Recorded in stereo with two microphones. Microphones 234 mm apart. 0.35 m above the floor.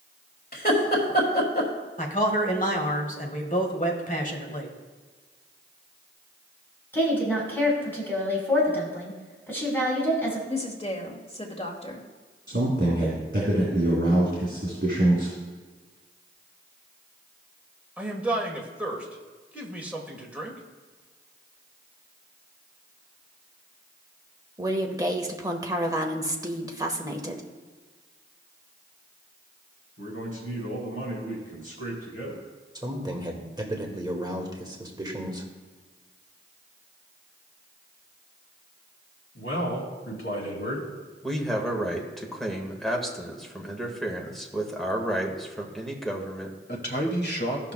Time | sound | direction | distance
0.5 | laughter | 40° left (ahead or behind) | 1.8 m
2.0 | a man speaking | 35° left (ahead or behind) | 1.4 m
6.9 | a woman speaking | 10° left (ahead or behind) | 3.5 m
10.5 | a woman speaking | 25° left (ahead or behind) | 1.6 m
12.5 | a man speaking | 45° right (ahead or behind) | 3 m
18.0 | a man speaking | 5° right (ahead or behind) | 1.5 m
24.6 | a woman speaking | 15° right (ahead or behind) | 1.0 m
30.0 | a man speaking | 70° left (ahead or behind) | 2.5 m
32.8 | a man speaking | 15° right (ahead or behind) | 1.3 m
39.4 | a man speaking | 60° left (ahead or behind) | 2.5 m
41.2 | a man speaking | centre (ahead or behind) | 1.2 m
46.7 | a man speaking | 45° left (ahead or behind) | 1.5 m